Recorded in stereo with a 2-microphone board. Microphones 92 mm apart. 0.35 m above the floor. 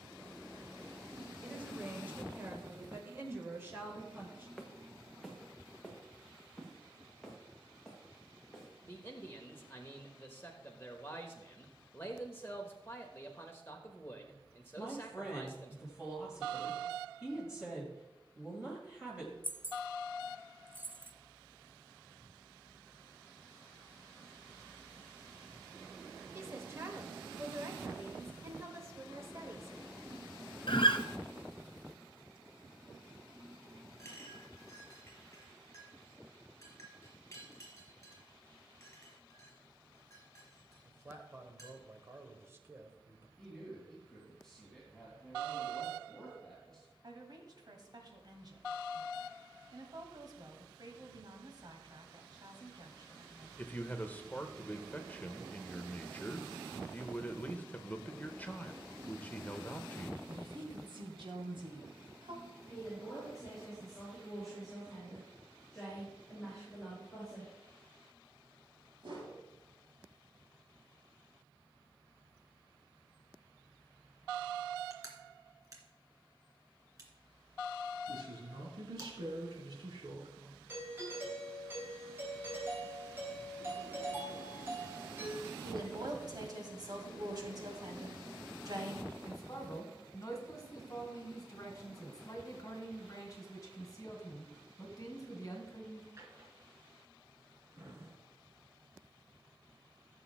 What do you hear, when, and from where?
1.4 s a woman speaking: 15° right (ahead or behind), 1.9 m; by 4.5 s 25° right (ahead or behind), 1.9 m
4.6 s footsteps: 5° left (ahead or behind), 1.6 m
8.8 s a man speaking: 25° left (ahead or behind), 0.9 m
14.8 s a man speaking: 10° right (ahead or behind), 2.0 m
19.4 s keys jangling: 25° right (ahead or behind), 0.7 m
26.4 s a woman speaking: 30° right (ahead or behind), 1.3 m
30.7 s a guitar: 70° left (ahead or behind), 0.6 m
34.0 s a clink: 30° left (ahead or behind), 4 m
40.9 s a man speaking: 30° right (ahead or behind), 1.2 m
43.4 s a man speaking: 5° left (ahead or behind), 3 m
47.0 s a woman speaking: 50° right (ahead or behind), 1.7 m
53.6 s a man speaking: 20° left (ahead or behind), 0.8 m
60.3 s a woman speaking: 65° right (ahead or behind), 2 m
62.6 s a woman speaking: centre (ahead or behind), 5.5 m
69.0 s a whoosh: 70° right (ahead or behind), 5.5 m
74.9 s crushing: 35° right (ahead or behind), 2 m
78.1 s a man speaking: 65° right (ahead or behind), 3.5 m
80.7 s a doorbell: 25° right (ahead or behind), 3.5 m
85.6 s a woman speaking: 50° right (ahead or behind), 2.5 m
89.2 s a man speaking: 40° left (ahead or behind), 2.5 m
96.2 s a drawer: 35° right (ahead or behind), 2.5 m